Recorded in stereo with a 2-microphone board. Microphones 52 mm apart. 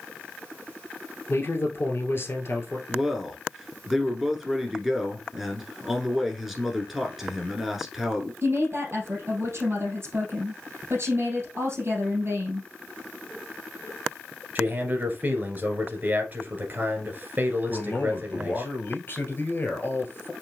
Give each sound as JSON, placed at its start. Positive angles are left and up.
{"t": 1.3, "sound": "a man speaking", "side_deg": 50, "distance_m": 1.6}
{"t": 2.9, "sound": "a man speaking", "side_deg": -5, "distance_m": 1.1}
{"t": 8.4, "sound": "a woman speaking", "side_deg": -50, "distance_m": 3.5}
{"t": 14.6, "sound": "a man speaking", "side_deg": -35, "distance_m": 1.6}
{"t": 17.7, "sound": "a man speaking", "side_deg": 45, "distance_m": 1.6}